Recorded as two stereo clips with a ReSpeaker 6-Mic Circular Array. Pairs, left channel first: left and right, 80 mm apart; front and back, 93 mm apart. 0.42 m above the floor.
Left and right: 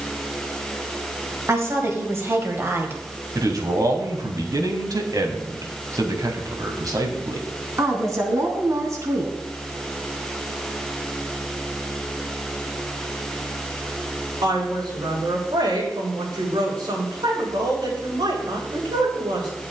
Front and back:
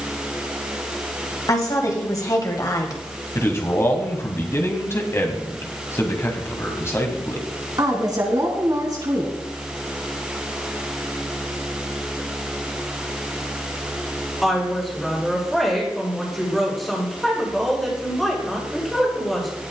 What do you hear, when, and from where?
1.5 s a woman speaking: 45° right, 3 m; by 3.0 s 40° right, 2.5 m
3.4 s a man speaking: 55° right, 2.5 m
7.8 s a woman speaking: 135° right, 3.5 m
14.4 s a woman speaking: 90° right, 6 m